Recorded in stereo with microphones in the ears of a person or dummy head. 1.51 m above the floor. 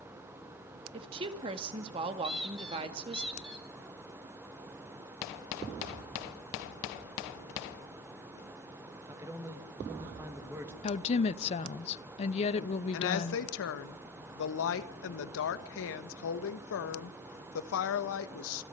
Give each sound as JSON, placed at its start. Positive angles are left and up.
{"t": 0.9, "sound": "a woman speaking", "side_deg": -35, "distance_m": 2.0}
{"t": 2.2, "sound": "a squeak", "side_deg": -5, "distance_m": 4.0}
{"t": 9.0, "sound": "a man speaking", "side_deg": -20, "distance_m": 2.5}
{"t": 10.8, "sound": "a woman speaking", "side_deg": 30, "distance_m": 0.8}
{"t": 12.9, "sound": "a woman speaking", "side_deg": 75, "distance_m": 1.5}